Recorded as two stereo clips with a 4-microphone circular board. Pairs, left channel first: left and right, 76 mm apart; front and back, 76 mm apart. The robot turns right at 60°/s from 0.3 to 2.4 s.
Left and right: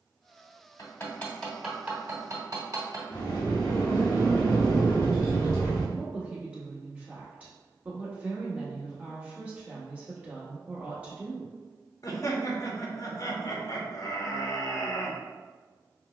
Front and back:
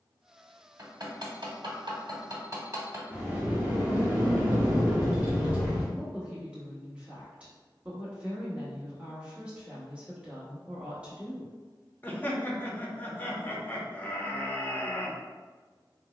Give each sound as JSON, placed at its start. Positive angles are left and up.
{"t": 0.8, "sound": "hammering", "azimuth_deg": 130, "distance_m": 1.1}
{"t": 3.1, "sound": "a sliding door", "azimuth_deg": 105, "distance_m": 1.0}
{"t": 6.0, "sound": "a woman speaking", "azimuth_deg": -130, "distance_m": 1.0}
{"t": 12.0, "sound": "laughter", "azimuth_deg": 60, "distance_m": 0.7}